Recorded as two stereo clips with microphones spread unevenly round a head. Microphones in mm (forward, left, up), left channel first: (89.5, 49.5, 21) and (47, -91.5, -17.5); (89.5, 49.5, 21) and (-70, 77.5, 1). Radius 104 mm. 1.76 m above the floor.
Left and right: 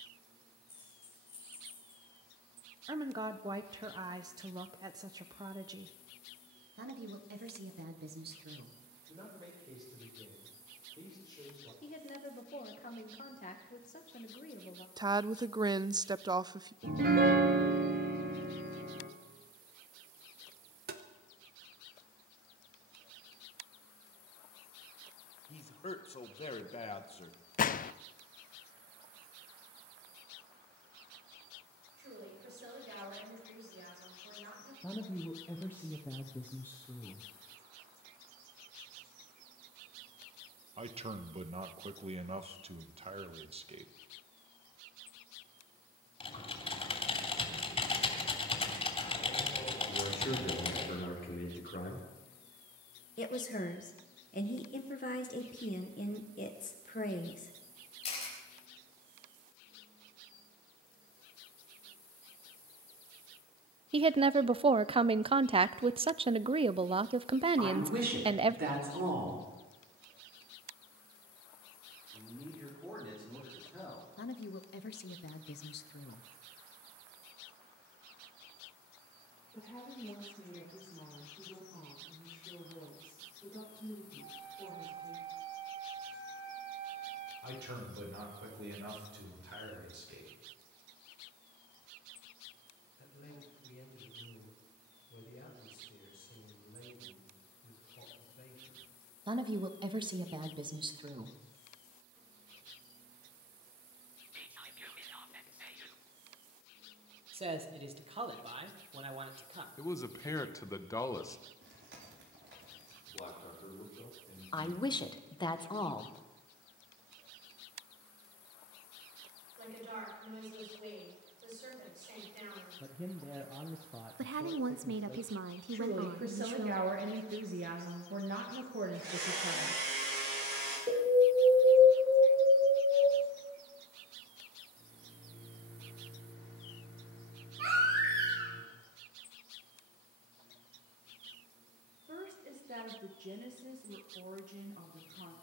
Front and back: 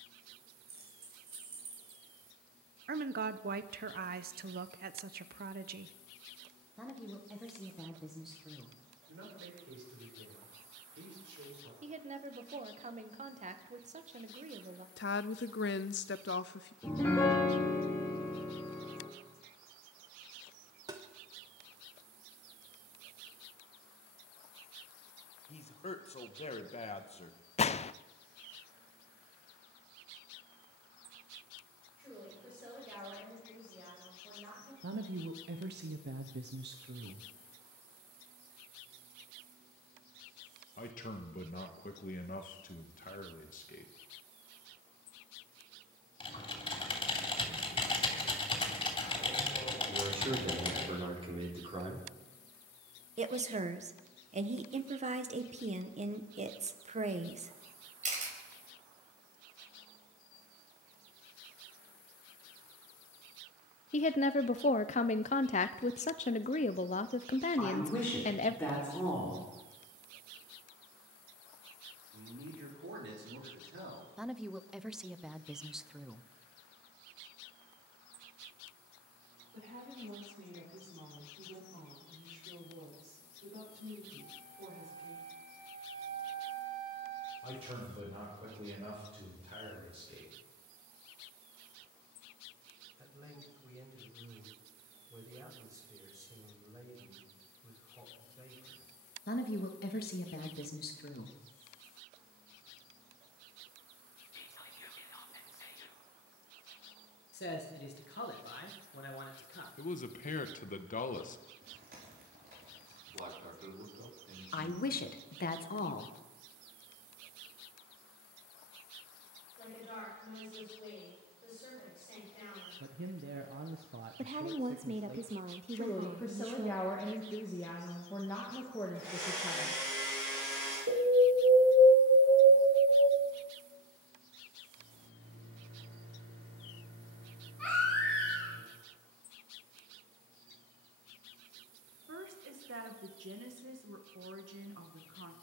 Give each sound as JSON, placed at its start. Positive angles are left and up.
{"t": 0.7, "sound": "keys jangling", "azimuth_deg": 150, "distance_m": 4.5}
{"t": 2.9, "sound": "a woman speaking", "azimuth_deg": 175, "distance_m": 0.7}
{"t": 6.8, "sound": "a woman speaking", "azimuth_deg": -100, "distance_m": 1.8}
{"t": 9.1, "sound": "a man speaking", "azimuth_deg": 180, "distance_m": 6.5}
{"t": 11.8, "sound": "a woman speaking", "azimuth_deg": 125, "distance_m": 1.6}
{"t": 15.0, "sound": "a woman speaking", "azimuth_deg": -40, "distance_m": 0.5}
{"t": 16.8, "sound": "a piano", "azimuth_deg": -85, "distance_m": 2.0}
{"t": 20.9, "sound": "tapping", "azimuth_deg": -115, "distance_m": 1.0}
{"t": 25.5, "sound": "a man speaking", "azimuth_deg": 35, "distance_m": 1.5}
{"t": 27.6, "sound": "a gunshot", "azimuth_deg": 40, "distance_m": 0.5}
{"t": 32.0, "sound": "a woman speaking", "azimuth_deg": -105, "distance_m": 7.5}
{"t": 34.8, "sound": "a woman speaking", "azimuth_deg": 155, "distance_m": 1.1}
{"t": 40.8, "sound": "a man speaking", "azimuth_deg": -55, "distance_m": 1.5}
{"t": 46.2, "sound": "typing on a keyboard", "azimuth_deg": 40, "distance_m": 3.0}
{"t": 49.9, "sound": "a man speaking", "azimuth_deg": 115, "distance_m": 5.0}
{"t": 53.2, "sound": "a woman speaking", "azimuth_deg": 120, "distance_m": 1.5}
{"t": 58.0, "sound": "a camera shutter", "azimuth_deg": 125, "distance_m": 4.5}
{"t": 63.9, "sound": "a woman speaking", "azimuth_deg": -50, "distance_m": 0.6}
{"t": 67.6, "sound": "a woman speaking", "azimuth_deg": -90, "distance_m": 4.0}
{"t": 72.1, "sound": "a man speaking", "azimuth_deg": 165, "distance_m": 4.5}
{"t": 74.2, "sound": "a woman speaking", "azimuth_deg": 80, "distance_m": 1.0}
{"t": 79.5, "sound": "a woman speaking", "azimuth_deg": 165, "distance_m": 7.5}
{"t": 84.2, "sound": "a flute", "azimuth_deg": -130, "distance_m": 5.5}
{"t": 87.4, "sound": "a man speaking", "azimuth_deg": -125, "distance_m": 6.0}
{"t": 93.0, "sound": "a man speaking", "azimuth_deg": 100, "distance_m": 7.0}
{"t": 99.3, "sound": "a woman speaking", "azimuth_deg": -45, "distance_m": 1.7}
{"t": 104.3, "sound": "whispering", "azimuth_deg": -5, "distance_m": 0.6}
{"t": 107.3, "sound": "a man speaking", "azimuth_deg": -55, "distance_m": 2.0}
{"t": 109.8, "sound": "a man speaking", "azimuth_deg": 15, "distance_m": 1.3}
{"t": 111.6, "sound": "chewing", "azimuth_deg": -135, "distance_m": 3.5}
{"t": 113.1, "sound": "a man speaking", "azimuth_deg": 135, "distance_m": 6.0}
{"t": 114.5, "sound": "a woman speaking", "azimuth_deg": 15, "distance_m": 1.5}
{"t": 119.6, "sound": "a woman speaking", "azimuth_deg": -75, "distance_m": 9.5}
{"t": 122.8, "sound": "a man speaking", "azimuth_deg": 160, "distance_m": 1.0}
{"t": 124.2, "sound": "a woman speaking", "azimuth_deg": -125, "distance_m": 0.5}
{"t": 125.7, "sound": "a woman speaking", "azimuth_deg": -85, "distance_m": 1.9}
{"t": 128.9, "sound": "a blender", "azimuth_deg": -105, "distance_m": 9.0}
{"t": 130.9, "sound": "an alarm", "azimuth_deg": -170, "distance_m": 6.5}
{"t": 134.7, "sound": "a microwave", "azimuth_deg": -145, "distance_m": 9.5}
{"t": 137.6, "sound": "a baby crying", "azimuth_deg": -95, "distance_m": 6.0}
{"t": 142.1, "sound": "a woman speaking", "azimuth_deg": -165, "distance_m": 2.0}